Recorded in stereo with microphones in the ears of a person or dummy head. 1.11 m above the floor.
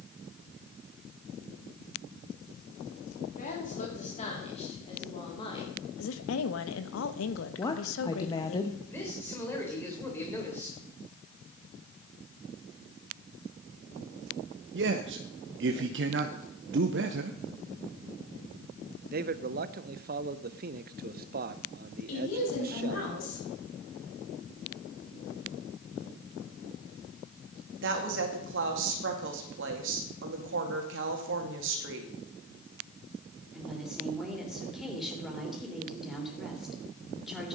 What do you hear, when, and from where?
3.4 s a woman speaking: 45° left (ahead or behind), 2.5 m; by 5.7 s 25° left (ahead or behind), 3.5 m
6.0 s a woman speaking: 70° left (ahead or behind), 1.0 m
7.6 s a woman speaking: 20° left (ahead or behind), 0.8 m
8.9 s a man speaking: 10° left (ahead or behind), 3.5 m
14.7 s a man speaking: 55° right (ahead or behind), 0.7 m
19.1 s a man speaking: 40° right (ahead or behind), 0.5 m
22.1 s a woman speaking: 90° left, 5.5 m
27.8 s a woman speaking: 60° right (ahead or behind), 2 m
33.5 s a woman speaking: centre (ahead or behind), 3.5 m